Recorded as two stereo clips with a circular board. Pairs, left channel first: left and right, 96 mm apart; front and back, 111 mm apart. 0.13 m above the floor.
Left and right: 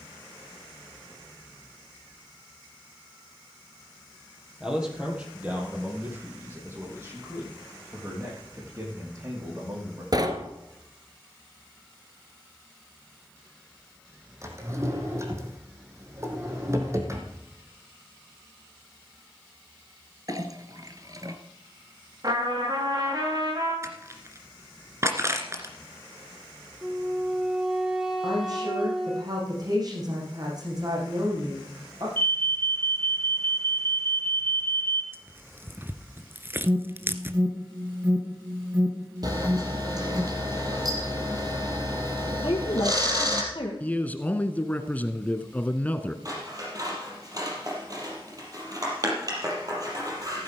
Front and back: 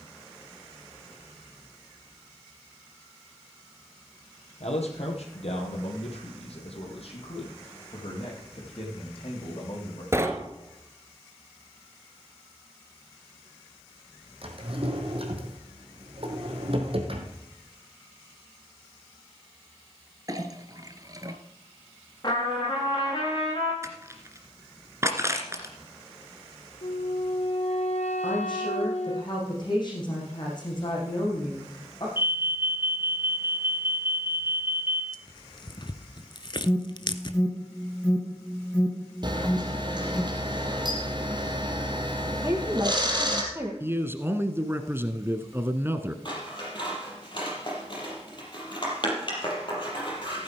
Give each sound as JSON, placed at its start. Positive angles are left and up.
{"t": 4.6, "sound": "a man speaking", "azimuth_deg": -10, "distance_m": 4.0}
{"t": 10.1, "sound": "knocking", "azimuth_deg": -120, "distance_m": 1.3}
{"t": 14.4, "sound": "a drawer", "azimuth_deg": -150, "distance_m": 2.5}
{"t": 20.3, "sound": "a clink", "azimuth_deg": -130, "distance_m": 1.5}
{"t": 22.2, "sound": "a trumpet", "azimuth_deg": -50, "distance_m": 9.0}
{"t": 23.8, "sound": "crushing", "azimuth_deg": -130, "distance_m": 2.0}
{"t": 26.8, "sound": "a flute", "azimuth_deg": -5, "distance_m": 1.4}
{"t": 28.2, "sound": "a woman speaking", "azimuth_deg": -45, "distance_m": 7.0}
{"t": 32.2, "sound": "an alarm", "azimuth_deg": 130, "distance_m": 2.0}
{"t": 35.1, "sound": "tearing paper", "azimuth_deg": -30, "distance_m": 0.8}
{"t": 36.7, "sound": "an alarm", "azimuth_deg": -50, "distance_m": 1.4}
{"t": 39.2, "sound": "a camera shutter", "azimuth_deg": -135, "distance_m": 3.0}
{"t": 42.4, "sound": "a woman speaking", "azimuth_deg": 115, "distance_m": 3.0}
{"t": 43.8, "sound": "a man speaking", "azimuth_deg": 140, "distance_m": 1.2}
{"t": 46.2, "sound": "scissors", "azimuth_deg": -45, "distance_m": 5.0}